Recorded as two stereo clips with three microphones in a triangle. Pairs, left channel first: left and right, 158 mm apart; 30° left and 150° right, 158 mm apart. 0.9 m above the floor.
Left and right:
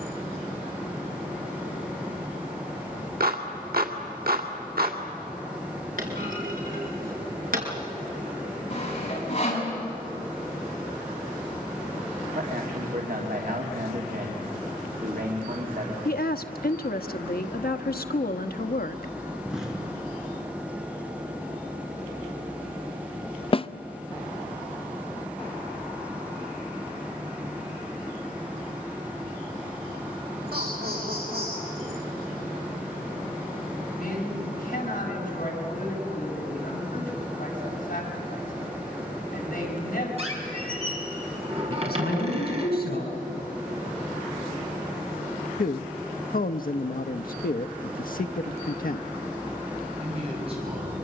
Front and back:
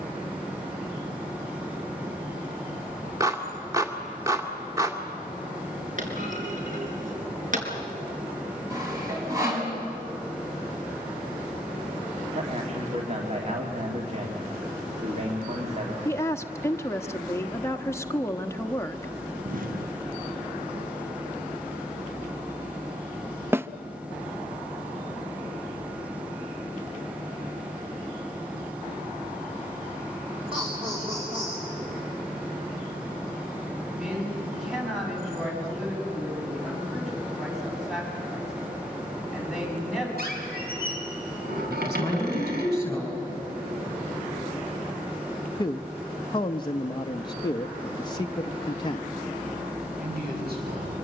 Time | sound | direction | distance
3.2 | a clap | 80° right | 2.5 m
6.0 | a clunk | 115° right | 4.5 m
8.7 | sawing | 140° left | 6.5 m
12.3 | a man speaking | 105° right | 2.5 m
16.1 | a woman speaking | 100° left | 1.2 m
19.4 | an explosion | 175° right | 3 m
23.5 | a snare drum | 140° left | 0.5 m
30.5 | laughter | 95° right | 5 m
33.9 | a man speaking | 125° left | 8.5 m
40.2 | a squeak | 140° right | 5 m
41.7 | a woman speaking | 100° left | 6.5 m
45.6 | a man speaking | 85° left | 0.6 m
50.0 | a man speaking | 140° right | 9 m